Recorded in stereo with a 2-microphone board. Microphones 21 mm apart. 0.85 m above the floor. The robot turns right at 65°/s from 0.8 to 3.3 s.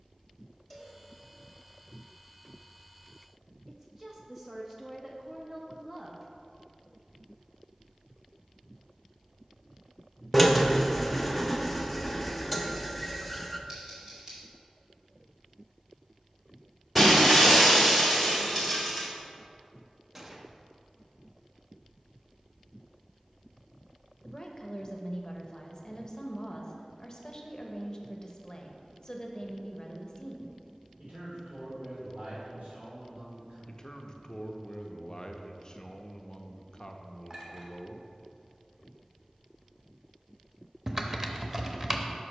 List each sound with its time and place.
0.7 s a cowbell: 15° left (ahead or behind), 1.1 m; by 1.0 s 25° left (ahead or behind), 1.1 m
3.7 s a woman speaking: 15° right (ahead or behind), 0.6 m
10.3 s a drill: 5° left (ahead or behind), 0.5 m
13.7 s scissors: 25° right (ahead or behind), 2 m
16.9 s breaking glass: 5° right (ahead or behind), 1.9 m
20.1 s a gunshot: 15° right (ahead or behind), 0.5 m
24.2 s a woman speaking: 35° left (ahead or behind), 0.8 m
31.0 s a man speaking: 75° right (ahead or behind), 2 m
33.7 s a man speaking: 35° left (ahead or behind), 0.6 m
37.3 s a clink: 35° right (ahead or behind), 1.2 m
40.9 s typing on a keyboard: 20° right (ahead or behind), 0.6 m